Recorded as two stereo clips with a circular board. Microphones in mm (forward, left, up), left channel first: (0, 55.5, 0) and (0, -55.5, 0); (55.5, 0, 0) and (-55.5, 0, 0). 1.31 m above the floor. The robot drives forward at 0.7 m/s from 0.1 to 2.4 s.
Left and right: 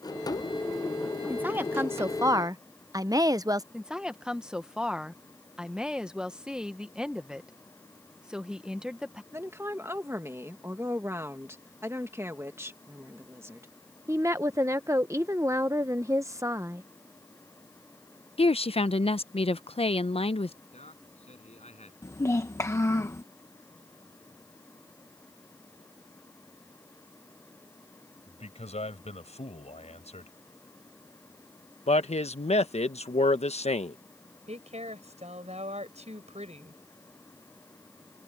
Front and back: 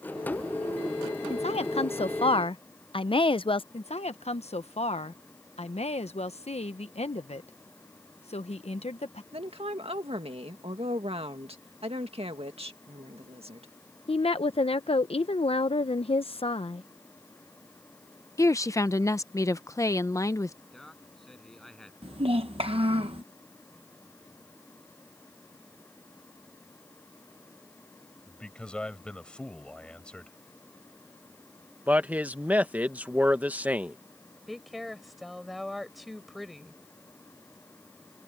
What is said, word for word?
Since I have come so far, I may as well Since I have come so far, I may as well see the end of it. So he entered the path. Then climb over me, or go around. I don't care which, murmured the wizard. He met with an echo even louder than his sigh. Here she found a nest made of clay and lined with... Because I've been a fool, I answered. But his methods were the same. Take care, Estelle, thou art too pretty.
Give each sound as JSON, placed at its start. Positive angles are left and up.
{"t": 1.3, "sound": "a woman speaking", "azimuth_deg": -15}
{"t": 3.7, "sound": "a woman speaking", "azimuth_deg": -10}
{"t": 9.3, "sound": "a woman speaking", "azimuth_deg": -155}
{"t": 14.1, "sound": "a woman speaking", "azimuth_deg": -25}
{"t": 18.4, "sound": "a woman speaking", "azimuth_deg": 60}
{"t": 20.7, "sound": "a man speaking", "azimuth_deg": 85}
{"t": 22.0, "sound": "a child speaking", "azimuth_deg": 155}
{"t": 28.3, "sound": "a man speaking", "azimuth_deg": 80}
{"t": 31.9, "sound": "a man speaking", "azimuth_deg": 105}
{"t": 34.5, "sound": "a woman speaking", "azimuth_deg": -90}